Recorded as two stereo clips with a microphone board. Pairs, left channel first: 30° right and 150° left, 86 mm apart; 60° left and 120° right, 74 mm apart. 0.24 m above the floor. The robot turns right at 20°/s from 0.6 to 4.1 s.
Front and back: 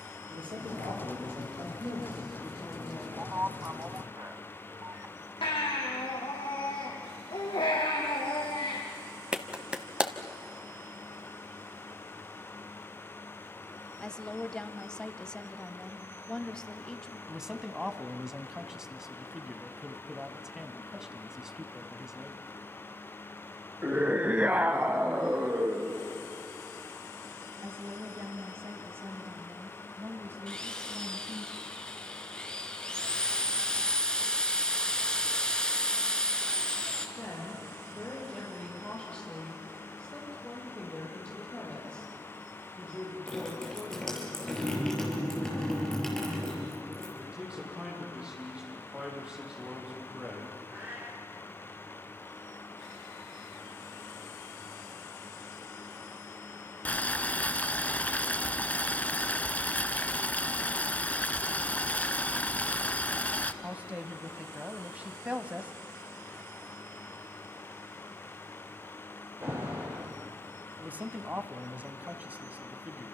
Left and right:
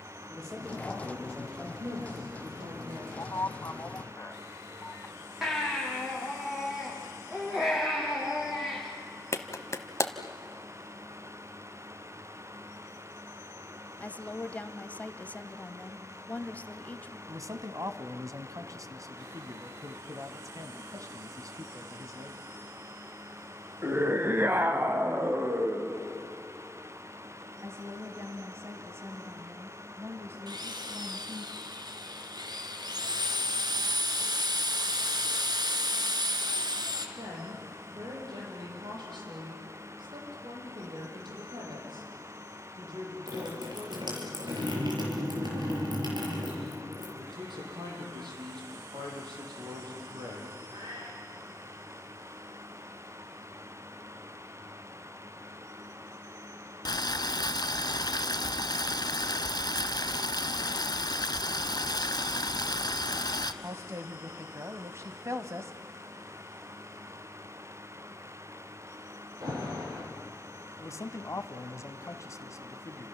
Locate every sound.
0.3 s a man speaking: 145° left, 7.5 m; by 1.7 s 165° left, 7.5 m
1.8 s a woman speaking: 145° right, 5.5 m; by 3.1 s 120° right, 5.5 m
3.2 s a man speaking: 85° left, 1.3 m; by 5.1 s 105° left, 1.3 m
5.4 s a baby crying: 35° right, 6 m
9.3 s a clap: 80° left, 1.3 m
14.0 s a woman speaking: 35° left, 1.1 m
17.3 s a man speaking: 130° right, 1.5 m
23.8 s a scream: 155° right, 1.3 m
27.6 s a woman speaking: 160° right, 1.5 m
30.5 s a drill: 110° right, 1.8 m
37.2 s a woman speaking: 110° right, 8.5 m
43.3 s dripping: 115° right, 6 m
47.2 s a man speaking: 130° right, 7.5 m
50.7 s a cat meowing: 145° right, 5.5 m
56.9 s boiling: 40° left, 0.8 m
63.6 s a woman speaking: 145° right, 1.2 m
69.4 s an alarm: 150° right, 5 m
70.8 s a man speaking: 85° left, 1.5 m